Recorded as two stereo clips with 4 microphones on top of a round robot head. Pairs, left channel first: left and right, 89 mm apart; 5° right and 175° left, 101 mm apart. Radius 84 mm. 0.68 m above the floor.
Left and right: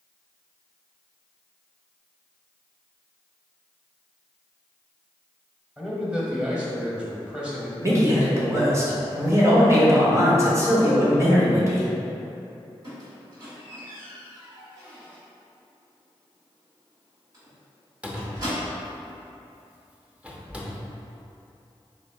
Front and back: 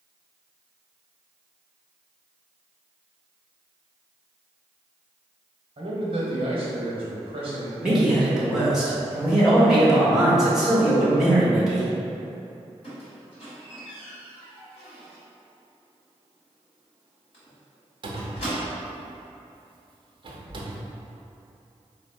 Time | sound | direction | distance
5.8 | a man speaking | 175° right | 0.9 m
7.8 | a man speaking | 105° right | 1.2 m
12.8 | a squeak | 35° right | 1.6 m
18.0 | a cupboard door | 165° right | 0.7 m